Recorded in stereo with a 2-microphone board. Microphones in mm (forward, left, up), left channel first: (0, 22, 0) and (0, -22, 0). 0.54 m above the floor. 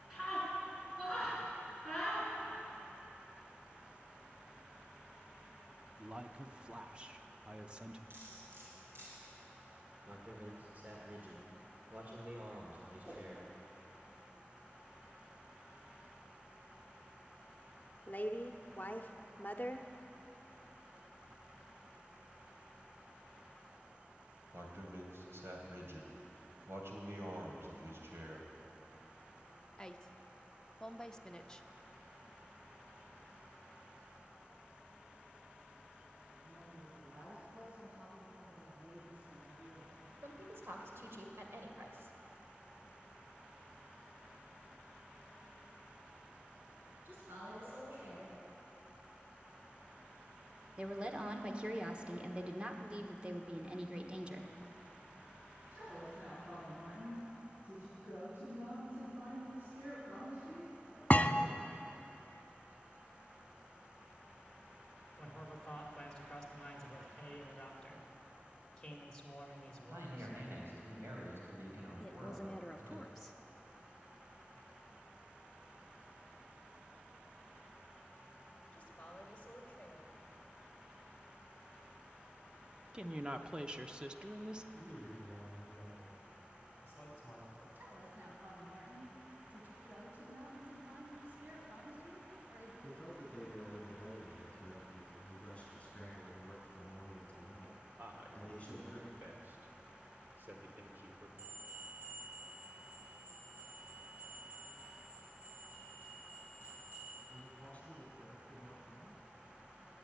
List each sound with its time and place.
0.1 s a scream: 10° right (ahead or behind), 5.5 m
6.0 s a man speaking: 25° right (ahead or behind), 0.7 m
8.1 s cutlery clinking: 60° right (ahead or behind), 5 m
10.1 s a man speaking: 40° right (ahead or behind), 1.8 m
13.1 s a whoosh: 40° right (ahead or behind), 6.5 m
18.1 s a woman speaking: 45° left (ahead or behind), 0.9 m
24.5 s a man speaking: 70° right (ahead or behind), 3 m
29.8 s a woman speaking: 15° left (ahead or behind), 0.7 m
36.4 s a woman speaking: 40° right (ahead or behind), 5 m
40.2 s a woman speaking: 65° right (ahead or behind), 2 m
47.0 s a woman speaking: 50° right (ahead or behind), 6.5 m
50.8 s a woman speaking: 25° right (ahead or behind), 1.3 m
55.7 s a woman speaking: 50° right (ahead or behind), 6 m
61.1 s a thud: 35° left (ahead or behind), 0.6 m
65.2 s a man speaking: 15° left (ahead or behind), 2.5 m
69.8 s a man speaking: 70° right (ahead or behind), 4 m
72.0 s a woman speaking: 5° left (ahead or behind), 0.8 m
78.7 s a woman speaking: 20° left (ahead or behind), 2.5 m
82.9 s a woman speaking: 20° right (ahead or behind), 0.6 m
84.7 s a man speaking: 15° left (ahead or behind), 2.5 m
87.8 s a woman speaking: 45° right (ahead or behind), 3.5 m
92.8 s a man speaking: 25° left (ahead or behind), 5.5 m
98.0 s a man speaking: 50° right (ahead or behind), 1.8 m
101.4 s a bell: 35° right (ahead or behind), 7 m
107.3 s a man speaking: 30° left (ahead or behind), 5 m